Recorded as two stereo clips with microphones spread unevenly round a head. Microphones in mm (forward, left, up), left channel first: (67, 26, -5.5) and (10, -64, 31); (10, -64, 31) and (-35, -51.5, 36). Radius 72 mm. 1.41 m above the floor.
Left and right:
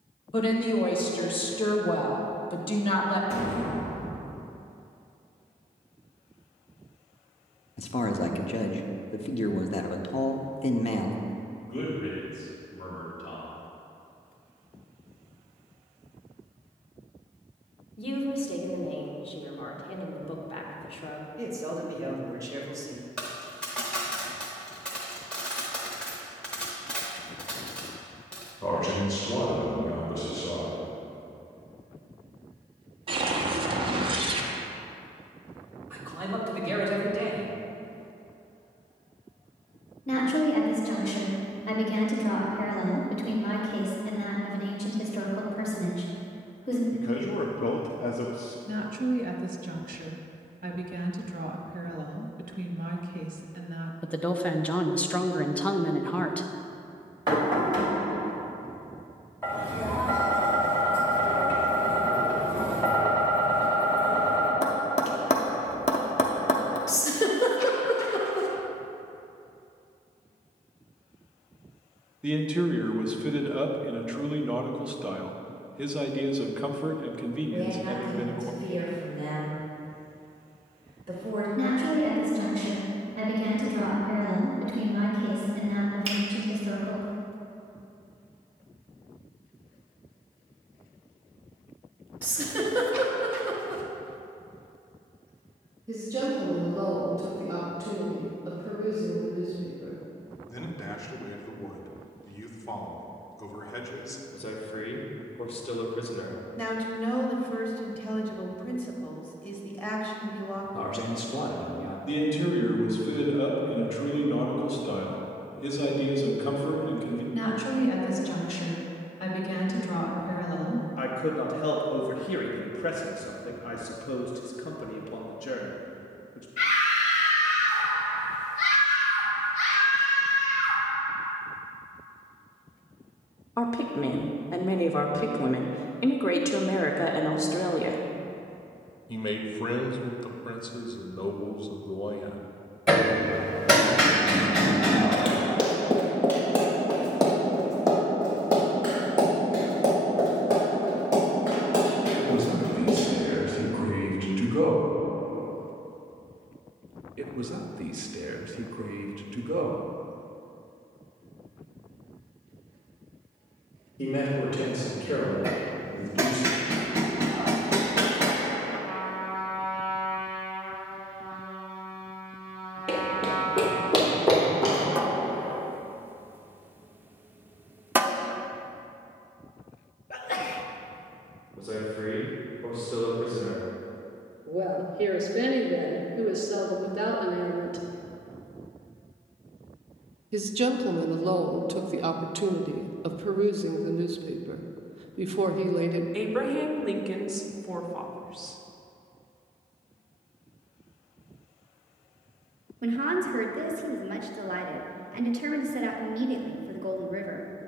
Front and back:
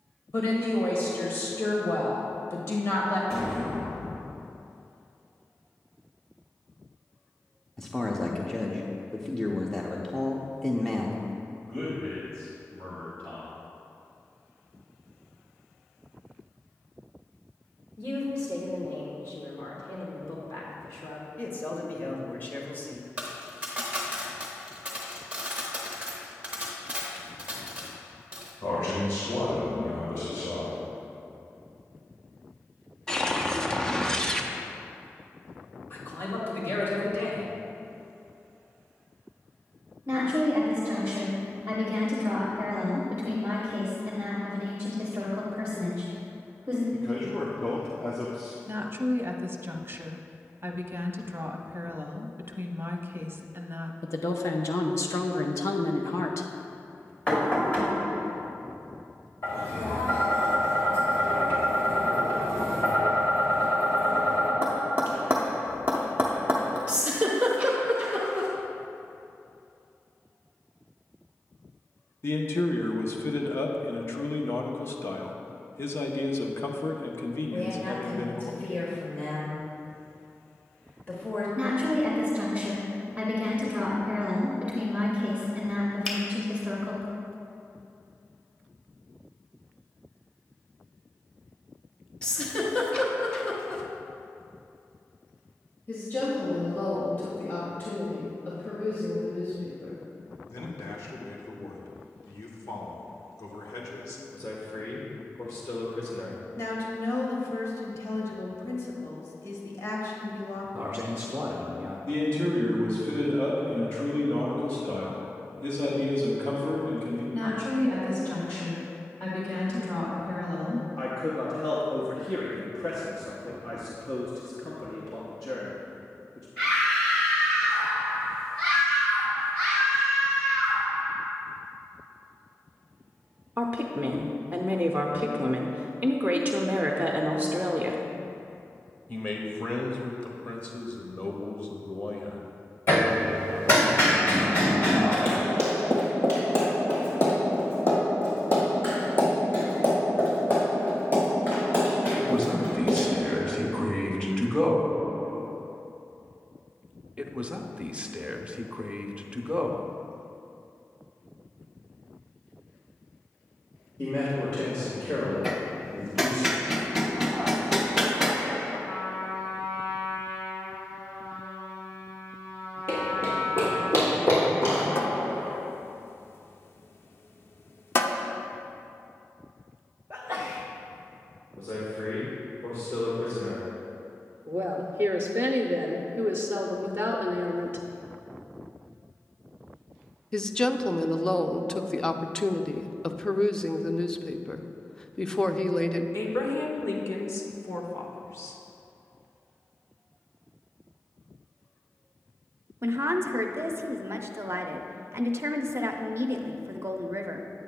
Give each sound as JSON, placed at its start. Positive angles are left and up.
{"t": 0.3, "sound": "a woman speaking", "azimuth_deg": 25, "distance_m": 1.3}
{"t": 3.3, "sound": "an explosion", "azimuth_deg": 70, "distance_m": 1.3}
{"t": 7.8, "sound": "a man speaking", "azimuth_deg": 65, "distance_m": 0.5}
{"t": 11.7, "sound": "a man speaking", "azimuth_deg": 50, "distance_m": 1.6}
{"t": 18.0, "sound": "a woman speaking", "azimuth_deg": 25, "distance_m": 1.1}
{"t": 21.4, "sound": "a man speaking", "azimuth_deg": -60, "distance_m": 1.7}
{"t": 23.2, "sound": "a dropped coin", "azimuth_deg": 175, "distance_m": 0.9}
{"t": 28.6, "sound": "a man speaking", "azimuth_deg": 0, "distance_m": 1.5}
{"t": 33.1, "sound": "a whoosh", "azimuth_deg": -90, "distance_m": 0.7}
{"t": 35.9, "sound": "a man speaking", "azimuth_deg": -50, "distance_m": 2.5}
{"t": 40.1, "sound": "a woman speaking", "azimuth_deg": 105, "distance_m": 0.9}
{"t": 46.9, "sound": "a man speaking", "azimuth_deg": 50, "distance_m": 0.5}
{"t": 48.7, "sound": "a woman speaking", "azimuth_deg": -155, "distance_m": 0.8}
{"t": 54.0, "sound": "a woman speaking", "azimuth_deg": -30, "distance_m": 0.6}
{"t": 57.3, "sound": "knocking", "azimuth_deg": -75, "distance_m": 2.5}
{"t": 59.4, "sound": "tapping", "azimuth_deg": -20, "distance_m": 2.0}
{"t": 64.6, "sound": "tapping", "azimuth_deg": 95, "distance_m": 0.6}
{"t": 66.9, "sound": "a giggle", "azimuth_deg": 135, "distance_m": 0.8}
{"t": 72.2, "sound": "a man speaking", "azimuth_deg": -45, "distance_m": 0.8}
{"t": 77.5, "sound": "a woman speaking", "azimuth_deg": -75, "distance_m": 1.4}
{"t": 81.6, "sound": "a woman speaking", "azimuth_deg": -125, "distance_m": 1.5}
{"t": 86.0, "sound": "a finger snap", "azimuth_deg": -95, "distance_m": 2.0}
{"t": 92.2, "sound": "a giggle", "azimuth_deg": -80, "distance_m": 1.1}
{"t": 95.9, "sound": "a woman speaking", "azimuth_deg": -60, "distance_m": 1.7}
{"t": 100.5, "sound": "a man speaking", "azimuth_deg": -5, "distance_m": 1.2}
{"t": 104.3, "sound": "a man speaking", "azimuth_deg": 30, "distance_m": 1.1}
{"t": 106.6, "sound": "a woman speaking", "azimuth_deg": -15, "distance_m": 1.6}
{"t": 110.7, "sound": "a man speaking", "azimuth_deg": 100, "distance_m": 0.8}
{"t": 112.1, "sound": "a man speaking", "azimuth_deg": 45, "distance_m": 1.6}
{"t": 117.3, "sound": "a woman speaking", "azimuth_deg": 50, "distance_m": 1.8}
{"t": 121.0, "sound": "a man speaking", "azimuth_deg": 45, "distance_m": 0.6}
{"t": 126.6, "sound": "a scream", "azimuth_deg": 55, "distance_m": 1.8}
{"t": 133.6, "sound": "a woman speaking", "azimuth_deg": 105, "distance_m": 0.5}
{"t": 139.1, "sound": "a man speaking", "azimuth_deg": 40, "distance_m": 0.8}
{"t": 142.9, "sound": "hammering", "azimuth_deg": -40, "distance_m": 2.0}
{"t": 145.2, "sound": "running footsteps", "azimuth_deg": 20, "distance_m": 1.7}
{"t": 152.1, "sound": "a man speaking", "azimuth_deg": -90, "distance_m": 2.0}
{"t": 157.2, "sound": "a man speaking", "azimuth_deg": -130, "distance_m": 0.8}
{"t": 164.0, "sound": "a man speaking", "azimuth_deg": 35, "distance_m": 1.6}
{"t": 165.4, "sound": "hammering", "azimuth_deg": -120, "distance_m": 0.6}
{"t": 168.7, "sound": "a trumpet", "azimuth_deg": -30, "distance_m": 1.3}
{"t": 172.9, "sound": "running footsteps", "azimuth_deg": -45, "distance_m": 2.5}
{"t": 174.9, "sound": "a cupboard door", "azimuth_deg": -40, "distance_m": 0.5}
{"t": 180.1, "sound": "a sneeze", "azimuth_deg": 95, "distance_m": 0.6}
{"t": 181.6, "sound": "a man speaking", "azimuth_deg": -30, "distance_m": 1.6}
{"t": 184.5, "sound": "a woman speaking", "azimuth_deg": -150, "distance_m": 0.6}
{"t": 190.3, "sound": "a woman speaking", "azimuth_deg": -85, "distance_m": 0.6}
{"t": 196.1, "sound": "a woman speaking", "azimuth_deg": -35, "distance_m": 1.1}
{"t": 202.8, "sound": "a woman speaking", "azimuth_deg": -165, "distance_m": 0.6}